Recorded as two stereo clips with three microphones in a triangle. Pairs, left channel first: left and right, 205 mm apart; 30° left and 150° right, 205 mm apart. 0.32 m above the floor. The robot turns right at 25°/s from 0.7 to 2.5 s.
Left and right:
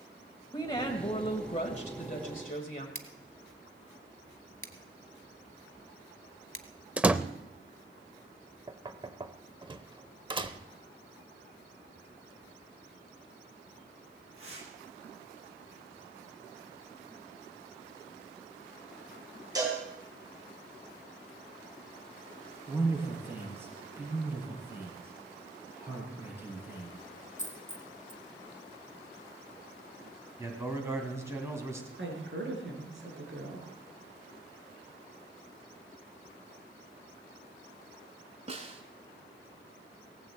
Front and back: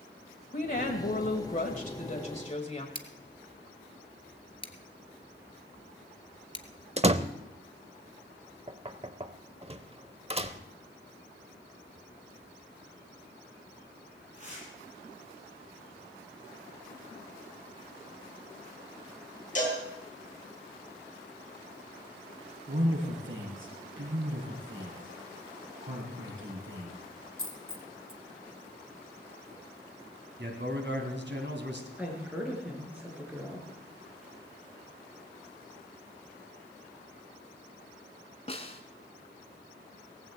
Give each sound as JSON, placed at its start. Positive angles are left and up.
{"t": 0.5, "sound": "a woman speaking", "azimuth_deg": 30, "distance_m": 1.7}
{"t": 3.0, "sound": "scissors", "azimuth_deg": 95, "distance_m": 1.4}
{"t": 7.0, "sound": "a door slam", "azimuth_deg": -170, "distance_m": 0.6}
{"t": 8.7, "sound": "knocking", "azimuth_deg": -130, "distance_m": 0.7}
{"t": 14.3, "sound": "tearing paper", "azimuth_deg": -95, "distance_m": 9.0}
{"t": 19.6, "sound": "a cowbell", "azimuth_deg": -20, "distance_m": 3.5}
{"t": 22.7, "sound": "a man speaking", "azimuth_deg": -170, "distance_m": 6.0}
{"t": 27.4, "sound": "a dropped coin", "azimuth_deg": 35, "distance_m": 1.4}
{"t": 30.4, "sound": "a man speaking", "azimuth_deg": -165, "distance_m": 3.0}
{"t": 32.0, "sound": "a woman speaking", "azimuth_deg": -65, "distance_m": 5.0}
{"t": 38.5, "sound": "a snare drum", "azimuth_deg": -30, "distance_m": 1.2}